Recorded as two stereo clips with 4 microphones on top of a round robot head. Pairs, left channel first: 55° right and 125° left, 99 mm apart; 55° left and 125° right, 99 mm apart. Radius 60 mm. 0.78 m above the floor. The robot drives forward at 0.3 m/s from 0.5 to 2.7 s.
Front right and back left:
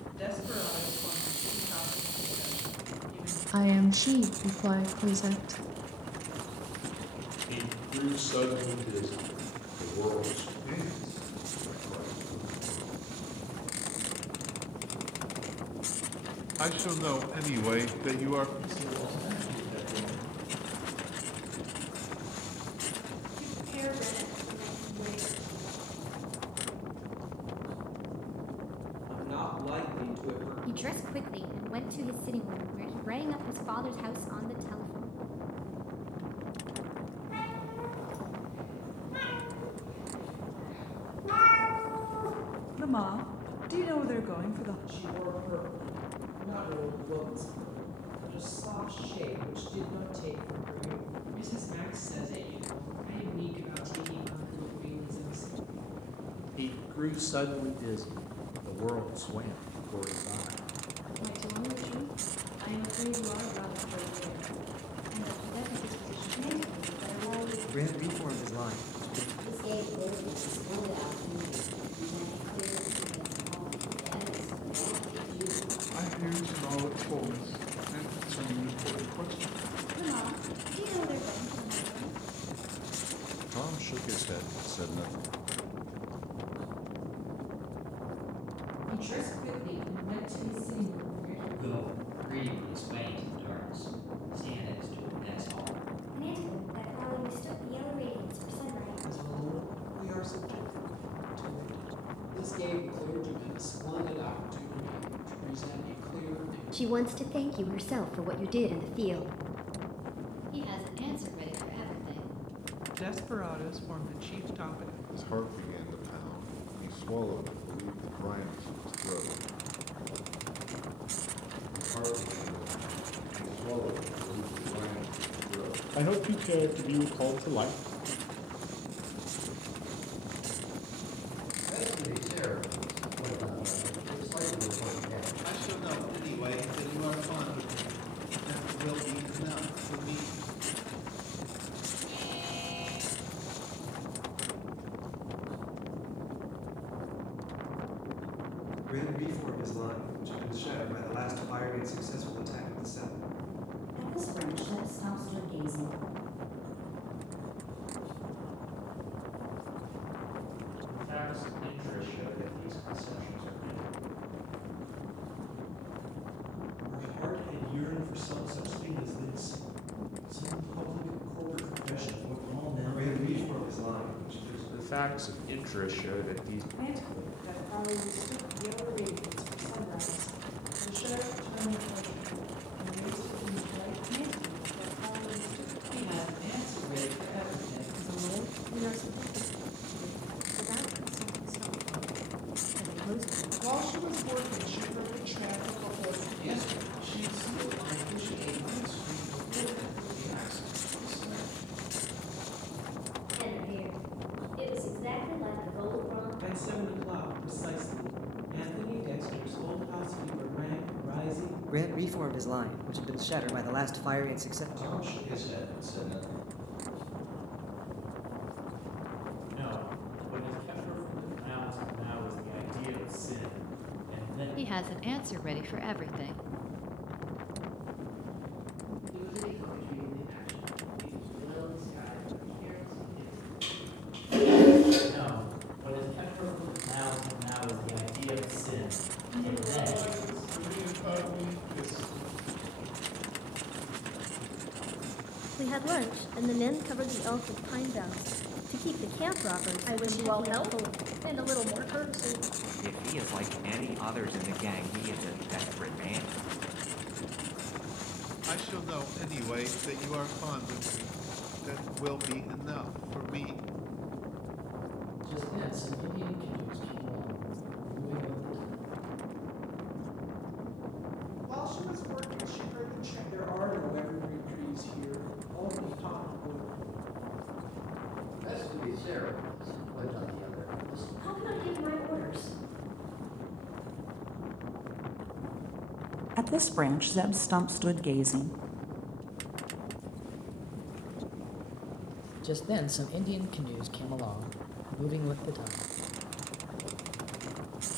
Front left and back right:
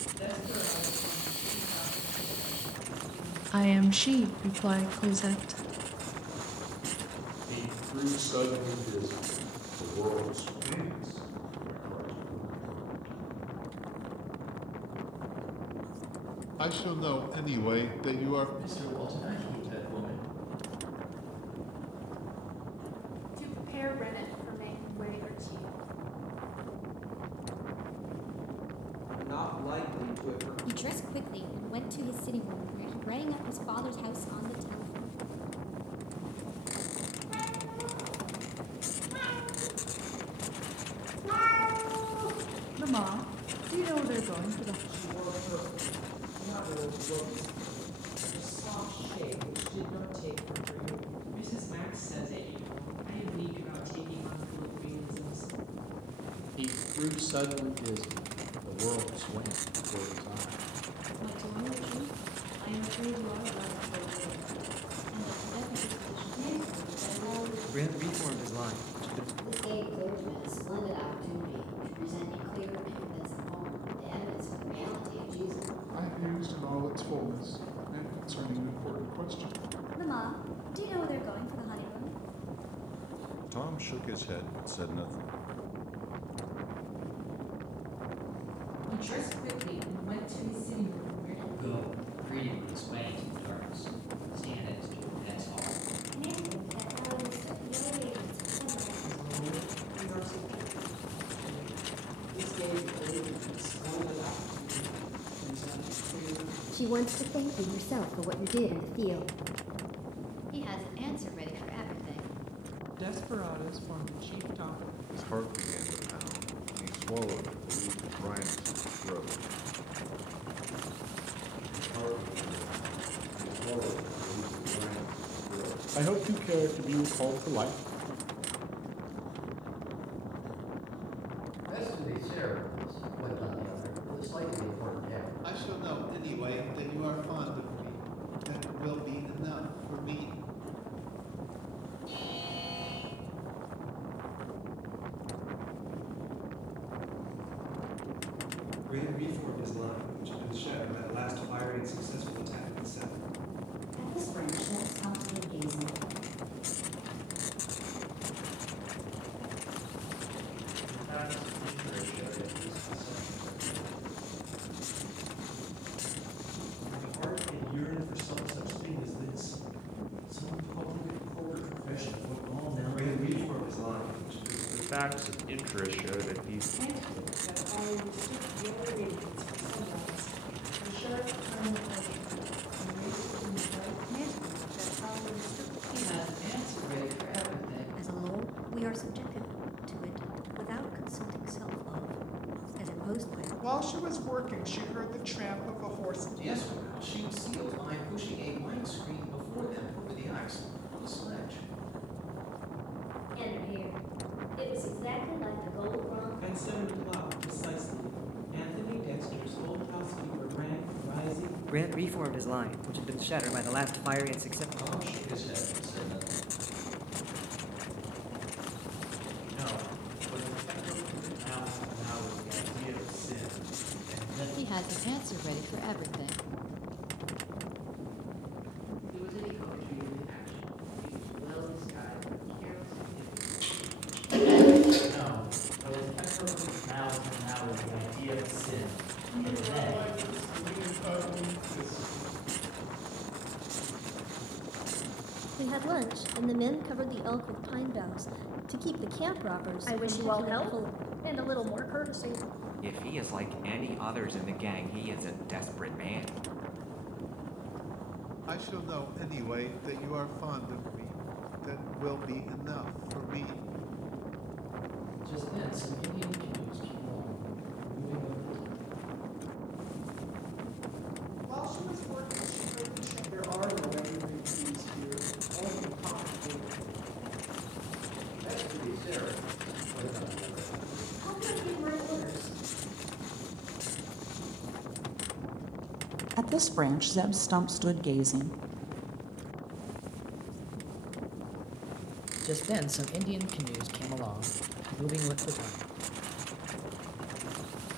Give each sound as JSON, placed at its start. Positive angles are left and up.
{"t": 0.1, "sound": "a woman speaking", "azimuth_deg": 40, "distance_m": 3.5}
{"t": 3.5, "sound": "a woman speaking", "azimuth_deg": 150, "distance_m": 0.5}
{"t": 7.5, "sound": "a man speaking", "azimuth_deg": -75, "distance_m": 2.0}
{"t": 10.6, "sound": "a man speaking", "azimuth_deg": -100, "distance_m": 3.0}
{"t": 16.6, "sound": "a man speaking", "azimuth_deg": 60, "distance_m": 0.7}
{"t": 18.6, "sound": "a man speaking", "azimuth_deg": 145, "distance_m": 5.0}
{"t": 23.4, "sound": "a woman speaking", "azimuth_deg": 115, "distance_m": 1.8}
{"t": 29.1, "sound": "a woman speaking", "azimuth_deg": 105, "distance_m": 2.5}
{"t": 30.7, "sound": "a woman speaking", "azimuth_deg": 55, "distance_m": 0.8}
{"t": 37.3, "sound": "a cat meowing", "azimuth_deg": -35, "distance_m": 2.5}
{"t": 42.8, "sound": "a woman speaking", "azimuth_deg": -90, "distance_m": 0.7}
{"t": 44.9, "sound": "a woman speaking", "azimuth_deg": 100, "distance_m": 5.5}
{"t": 51.3, "sound": "a woman speaking", "azimuth_deg": 125, "distance_m": 6.5}
{"t": 56.6, "sound": "a man speaking", "azimuth_deg": -105, "distance_m": 0.8}
{"t": 61.2, "sound": "a woman speaking", "azimuth_deg": -105, "distance_m": 1.0}
{"t": 66.3, "sound": "a woman speaking", "azimuth_deg": -20, "distance_m": 4.0}
{"t": 67.7, "sound": "a man speaking", "azimuth_deg": -40, "distance_m": 0.8}
{"t": 69.4, "sound": "a woman speaking", "azimuth_deg": 155, "distance_m": 4.5}
{"t": 75.9, "sound": "a man speaking", "azimuth_deg": -125, "distance_m": 1.4}
{"t": 80.0, "sound": "a woman speaking", "azimuth_deg": 110, "distance_m": 1.2}
{"t": 83.5, "sound": "a man speaking", "azimuth_deg": -5, "distance_m": 0.6}
{"t": 88.9, "sound": "a woman speaking", "azimuth_deg": 125, "distance_m": 5.5}
{"t": 91.6, "sound": "a man speaking", "azimuth_deg": 95, "distance_m": 6.0}
{"t": 96.2, "sound": "a woman speaking", "azimuth_deg": -100, "distance_m": 4.0}
{"t": 99.0, "sound": "a woman speaking", "azimuth_deg": -5, "distance_m": 2.0}
{"t": 102.3, "sound": "a woman speaking", "azimuth_deg": 0, "distance_m": 2.5}
{"t": 106.7, "sound": "a woman speaking", "azimuth_deg": 50, "distance_m": 0.6}
{"t": 110.5, "sound": "a woman speaking", "azimuth_deg": 135, "distance_m": 1.6}
{"t": 112.9, "sound": "a woman speaking", "azimuth_deg": -155, "distance_m": 0.8}
{"t": 115.1, "sound": "a man speaking", "azimuth_deg": -40, "distance_m": 1.0}
{"t": 121.7, "sound": "a man speaking", "azimuth_deg": -130, "distance_m": 2.5}
{"t": 125.9, "sound": "a man speaking", "azimuth_deg": -65, "distance_m": 0.7}
{"t": 131.7, "sound": "a man speaking", "azimuth_deg": -10, "distance_m": 4.5}
{"t": 135.4, "sound": "a man speaking", "azimuth_deg": -90, "distance_m": 1.7}
{"t": 142.1, "sound": "a buzzer", "azimuth_deg": 105, "distance_m": 5.0}
{"t": 148.9, "sound": "a man speaking", "azimuth_deg": -110, "distance_m": 2.5}
{"t": 154.0, "sound": "a woman speaking", "azimuth_deg": 110, "distance_m": 4.0}
{"t": 160.9, "sound": "a man speaking", "azimuth_deg": 110, "distance_m": 5.5}
{"t": 166.9, "sound": "a man speaking", "azimuth_deg": 110, "distance_m": 5.5}
{"t": 172.9, "sound": "a man speaking", "azimuth_deg": 145, "distance_m": 6.0}
{"t": 174.7, "sound": "a man speaking", "azimuth_deg": -65, "distance_m": 1.0}
{"t": 176.7, "sound": "a woman speaking", "azimuth_deg": -105, "distance_m": 2.5}
{"t": 180.8, "sound": "a woman speaking", "azimuth_deg": 135, "distance_m": 5.5}
{"t": 184.1, "sound": "a woman speaking", "azimuth_deg": 140, "distance_m": 1.6}
{"t": 185.9, "sound": "a woman speaking", "azimuth_deg": 155, "distance_m": 5.0}
{"t": 188.0, "sound": "a woman speaking", "azimuth_deg": 130, "distance_m": 1.0}
{"t": 193.6, "sound": "a woman speaking", "azimuth_deg": 140, "distance_m": 1.3}
{"t": 196.4, "sound": "a man speaking", "azimuth_deg": 140, "distance_m": 5.0}
{"t": 203.3, "sound": "a woman speaking", "azimuth_deg": 95, "distance_m": 4.5}
{"t": 206.4, "sound": "a woman speaking", "azimuth_deg": 85, "distance_m": 3.5}
{"t": 211.7, "sound": "a man speaking", "azimuth_deg": 165, "distance_m": 0.7}
{"t": 214.8, "sound": "a man speaking", "azimuth_deg": 140, "distance_m": 6.0}
{"t": 219.5, "sound": "a man speaking", "azimuth_deg": 150, "distance_m": 4.5}
{"t": 224.6, "sound": "a woman speaking", "azimuth_deg": 20, "distance_m": 0.6}
{"t": 229.0, "sound": "a man speaking", "azimuth_deg": 145, "distance_m": 3.5}
{"t": 233.6, "sound": "a toilet flushing", "azimuth_deg": 105, "distance_m": 6.0}
{"t": 235.1, "sound": "a man speaking", "azimuth_deg": 165, "distance_m": 5.0}
{"t": 239.3, "sound": "a man speaking", "azimuth_deg": 165, "distance_m": 5.0}
{"t": 245.6, "sound": "a woman speaking", "azimuth_deg": -120, "distance_m": 0.5}
{"t": 249.9, "sound": "a woman speaking", "azimuth_deg": 95, "distance_m": 0.8}
{"t": 252.8, "sound": "a man speaking", "azimuth_deg": 175, "distance_m": 0.9}
{"t": 258.5, "sound": "a man speaking", "azimuth_deg": -155, "distance_m": 0.7}
{"t": 265.2, "sound": "a man speaking", "azimuth_deg": 95, "distance_m": 5.5}
{"t": 271.4, "sound": "a woman speaking", "azimuth_deg": 180, "distance_m": 3.0}
{"t": 273.3, "sound": "a woman speaking", "azimuth_deg": -70, "distance_m": 2.5}
{"t": 278.4, "sound": "a man speaking", "azimuth_deg": 175, "distance_m": 4.5}
{"t": 281.2, "sound": "a woman speaking", "azimuth_deg": -15, "distance_m": 3.5}
{"t": 286.4, "sound": "a woman speaking", "azimuth_deg": -170, "distance_m": 0.5}
{"t": 292.4, "sound": "a man speaking", "azimuth_deg": -35, "distance_m": 0.6}